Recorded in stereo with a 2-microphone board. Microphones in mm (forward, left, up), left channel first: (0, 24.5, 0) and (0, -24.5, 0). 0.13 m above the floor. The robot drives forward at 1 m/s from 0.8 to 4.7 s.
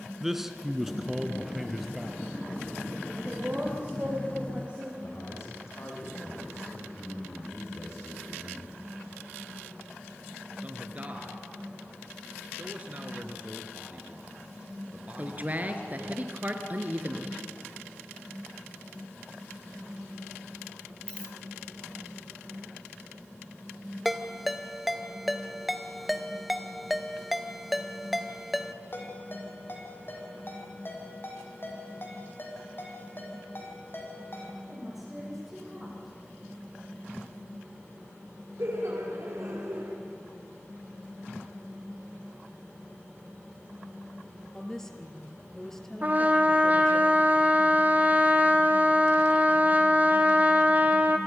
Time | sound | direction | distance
0.2 | a man speaking | 5° right (ahead or behind) | 1.2 m
3.1 | a woman speaking | 20° right (ahead or behind) | 6.5 m
5.0 | a man speaking | 70° left (ahead or behind) | 6.5 m
10.6 | a man speaking | 30° right (ahead or behind) | 1.9 m
15.2 | a woman speaking | 35° right (ahead or behind) | 1.9 m
21.1 | a dropped coin | 25° left (ahead or behind) | 3 m
24.1 | a ringtone | centre (ahead or behind) | 1.0 m
28.9 | a ringtone | 45° left (ahead or behind) | 5 m
34.7 | a woman speaking | 5° right (ahead or behind) | 9.5 m
38.6 | laughter | 70° right (ahead or behind) | 5.5 m
44.5 | a woman speaking | 10° left (ahead or behind) | 2 m
46.0 | a trumpet | 35° right (ahead or behind) | 1.7 m